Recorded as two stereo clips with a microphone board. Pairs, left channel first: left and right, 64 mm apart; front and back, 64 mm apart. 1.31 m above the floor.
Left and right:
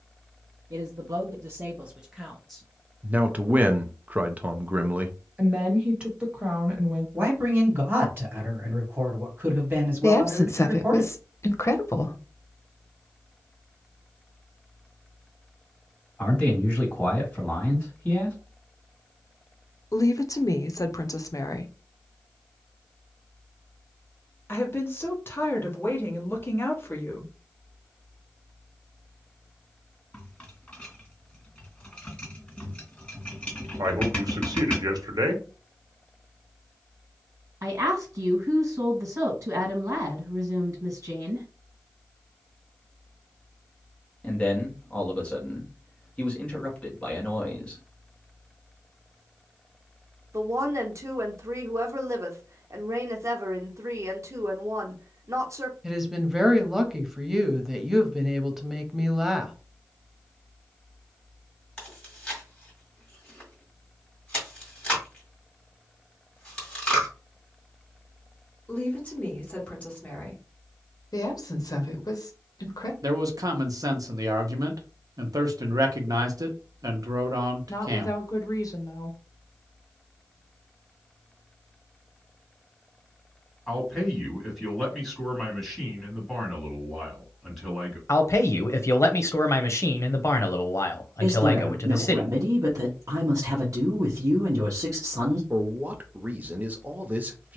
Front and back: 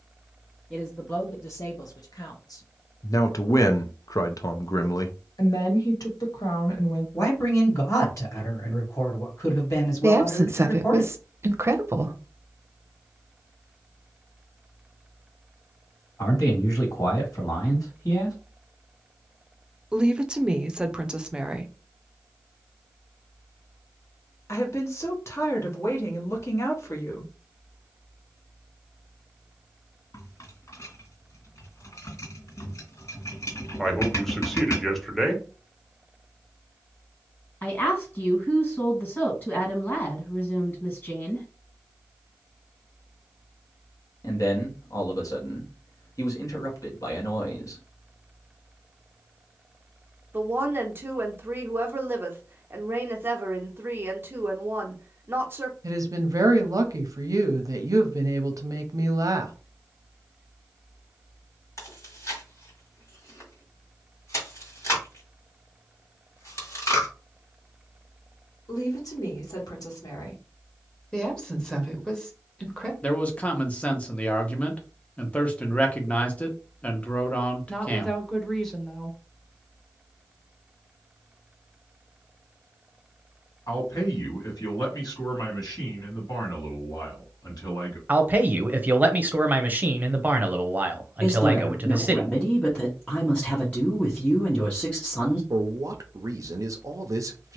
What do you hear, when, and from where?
0.7 s a woman speaking: 80° right, 0.7 m; by 2.7 s 10° left, 0.9 m
3.0 s a man speaking: 25° right, 0.5 m
5.4 s a woman speaking: 15° right, 1.4 m
7.1 s a man speaking: 35° right, 1.5 m
10.0 s a woman speaking: 130° left, 0.6 m
16.2 s a man speaking: 20° left, 2.0 m
19.9 s a woman speaking: 105° left, 0.5 m
24.5 s a woman speaking: 40° left, 1.1 m
30.1 s a rattle: 20° left, 2.5 m
33.8 s a man speaking: 90° right, 0.8 m
37.6 s a woman speaking: 55° right, 1.8 m
44.2 s a man speaking: 20° left, 1.3 m
50.3 s a woman speaking: 125° right, 0.7 m
55.8 s a woman speaking: 170° right, 0.7 m
61.8 s chewing: 25° left, 1.8 m
68.7 s a woman speaking: 20° left, 1.6 m
71.1 s a woman speaking: 80° left, 1.0 m
73.0 s a man speaking: 70° right, 0.8 m
77.7 s a woman speaking: 85° left, 0.9 m
83.7 s a man speaking: 5° left, 1.7 m
88.1 s a man speaking: 120° left, 0.7 m
91.2 s a woman speaking: 70° right, 0.8 m
95.5 s a man speaking: 150° right, 0.5 m